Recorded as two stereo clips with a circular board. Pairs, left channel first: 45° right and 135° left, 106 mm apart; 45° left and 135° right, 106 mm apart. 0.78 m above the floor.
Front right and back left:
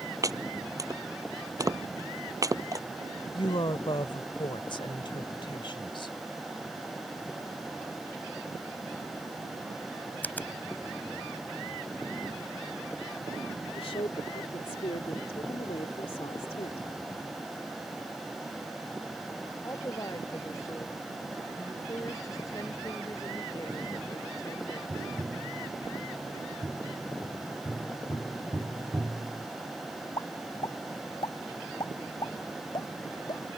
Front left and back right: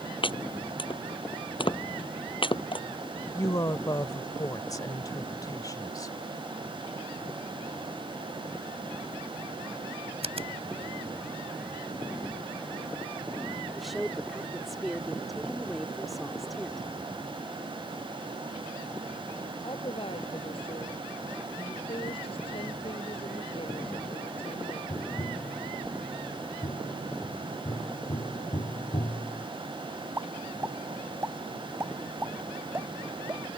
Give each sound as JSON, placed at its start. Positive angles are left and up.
{"t": 0.2, "sound": "chopping", "azimuth_deg": 80}
{"t": 3.3, "sound": "a woman speaking", "azimuth_deg": -10}
{"t": 10.2, "sound": "a finger snap", "azimuth_deg": -115}
{"t": 13.8, "sound": "a woman speaking", "azimuth_deg": -45}
{"t": 19.6, "sound": "a woman speaking", "azimuth_deg": 15}
{"t": 24.9, "sound": "tapping", "azimuth_deg": 65}
{"t": 30.2, "sound": "a pop", "azimuth_deg": -75}